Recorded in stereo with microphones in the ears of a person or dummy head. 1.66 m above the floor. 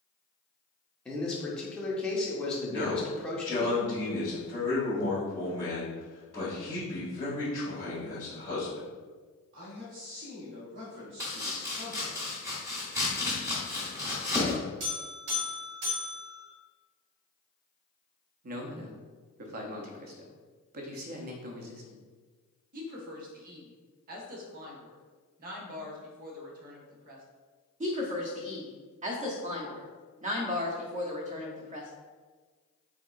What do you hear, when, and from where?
1.1 s a man speaking: 5° left (ahead or behind), 0.8 m
2.7 s a man speaking: 10° left (ahead or behind), 1.9 m
9.5 s a man speaking: 70° right (ahead or behind), 0.9 m
11.2 s chopping: 10° right (ahead or behind), 0.8 m
14.8 s a buzzer: 70° right (ahead or behind), 1.7 m
18.4 s a man speaking: 50° right (ahead or behind), 0.6 m
22.7 s a woman speaking: 50° right (ahead or behind), 0.9 m
27.8 s a woman speaking: 35° right (ahead or behind), 0.6 m